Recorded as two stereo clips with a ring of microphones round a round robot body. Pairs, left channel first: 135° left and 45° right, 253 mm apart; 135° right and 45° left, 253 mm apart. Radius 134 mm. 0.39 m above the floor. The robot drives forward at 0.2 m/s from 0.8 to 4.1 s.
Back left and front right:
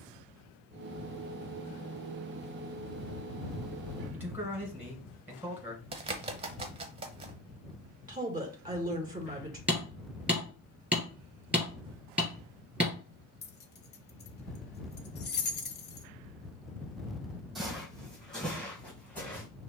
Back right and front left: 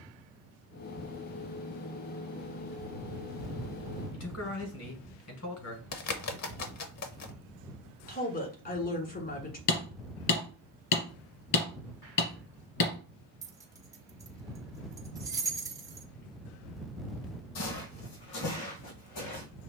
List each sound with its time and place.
4.1 s a man speaking: 125° right, 1.9 m
5.9 s a bird: 115° right, 0.8 m
8.1 s a woman speaking: 110° right, 1.5 m
9.7 s hammering: 130° right, 2 m
13.4 s keys jangling: 115° left, 0.8 m
17.6 s footsteps: 135° right, 1.3 m; by 19.5 s 140° right, 2.5 m